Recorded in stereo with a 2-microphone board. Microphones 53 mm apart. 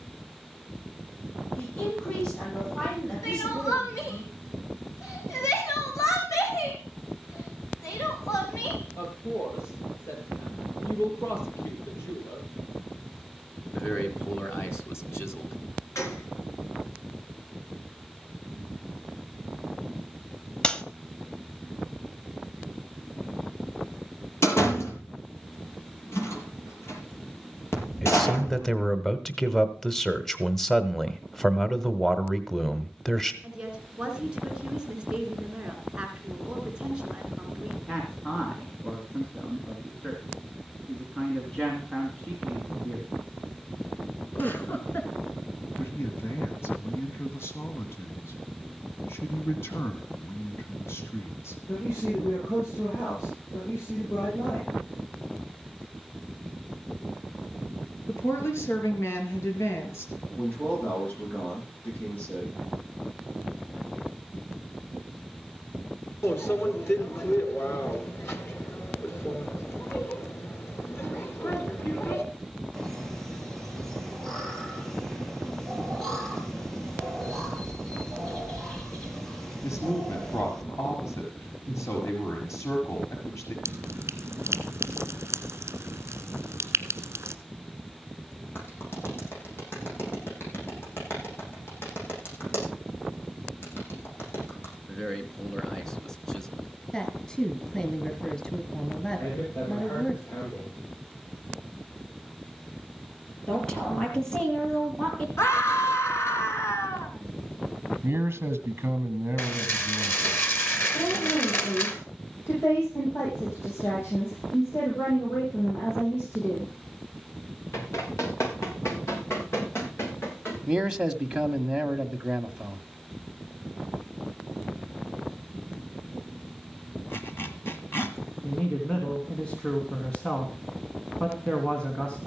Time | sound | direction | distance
1.6 | a woman speaking | 25° left (ahead or behind) | 8.5 m
3.2 | crying | 85° left | 5 m
9.0 | a woman speaking | 60° left (ahead or behind) | 7 m
13.7 | a man speaking | 55° left (ahead or behind) | 3 m
15.9 | a gunshot | 75° left (ahead or behind) | 3.5 m
20.6 | a clap | 20° left (ahead or behind) | 1.1 m
24.4 | a door slam | 60° left (ahead or behind) | 5.5 m
28.0 | a man speaking | 5° left (ahead or behind) | 1.1 m
33.4 | a woman speaking | 15° right (ahead or behind) | 3 m
37.9 | a man speaking | 15° left (ahead or behind) | 3.5 m
44.4 | a giggle | 40° left (ahead or behind) | 2.5 m
45.8 | a man speaking | 60° left (ahead or behind) | 1.8 m
51.7 | a man speaking | 50° left (ahead or behind) | 8 m
58.1 | a woman speaking | 60° left (ahead or behind) | 4.5 m
60.4 | a man speaking | 35° left (ahead or behind) | 9.5 m
66.2 | a microwave | 50° left (ahead or behind) | 2.5 m
72.7 | laughter | 10° left (ahead or behind) | 6 m
79.6 | a woman speaking | 70° left (ahead or behind) | 5 m
83.7 | dripping | 60° right (ahead or behind) | 1.4 m
88.5 | a clap | 55° left (ahead or behind) | 8 m
94.9 | a man speaking | 10° left (ahead or behind) | 2.5 m
96.9 | a woman speaking | 15° left (ahead or behind) | 1.9 m
99.2 | a man speaking | 65° left (ahead or behind) | 6 m
103.5 | a woman speaking | 15° left (ahead or behind) | 6 m
105.4 | a scream | 65° left (ahead or behind) | 3 m
108.0 | a man speaking | 40° right (ahead or behind) | 1.4 m
109.4 | dishes clattering | 45° left (ahead or behind) | 3 m
110.9 | a woman speaking | 55° left (ahead or behind) | 8 m
117.7 | running footsteps | 70° left (ahead or behind) | 6 m
120.7 | a man speaking | 15° right (ahead or behind) | 1.2 m
127.1 | a zipper | 50° left (ahead or behind) | 1.8 m
128.4 | a man speaking | 25° left (ahead or behind) | 2.5 m